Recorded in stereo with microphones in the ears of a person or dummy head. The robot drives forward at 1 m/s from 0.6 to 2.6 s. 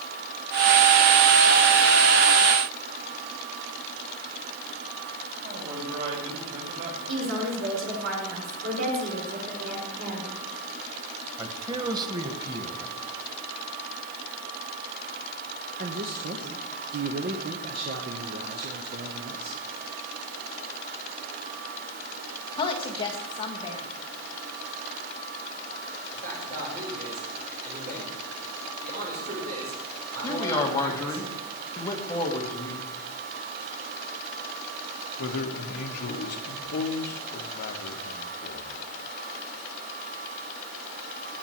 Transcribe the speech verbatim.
He was on his way to the farmhouse, where Betsy was with her man, Hannah. I carelessly appealed. I'm just joking. Do you really think I shall be wiser in twelve months? Pollock suggests something. That's our business. Anything? The honest truth is... Here we are, Marjorie. He went forward to me. Whether an angel is composed or matter.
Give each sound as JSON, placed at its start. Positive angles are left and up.
{"t": 5.4, "sound": "a man speaking", "side_deg": -55, "distance_m": 3.0}
{"t": 7.1, "sound": "a woman speaking", "side_deg": -70, "distance_m": 5.0}
{"t": 11.4, "sound": "a man speaking", "side_deg": -20, "distance_m": 1.1}
{"t": 15.8, "sound": "a man speaking", "side_deg": -50, "distance_m": 0.8}
{"t": 22.6, "sound": "a woman speaking", "side_deg": 25, "distance_m": 1.6}
{"t": 26.1, "sound": "a man speaking", "side_deg": -50, "distance_m": 6.0}
{"t": 30.2, "sound": "a man speaking", "side_deg": 20, "distance_m": 2.0}
{"t": 35.2, "sound": "a man speaking", "side_deg": 55, "distance_m": 1.3}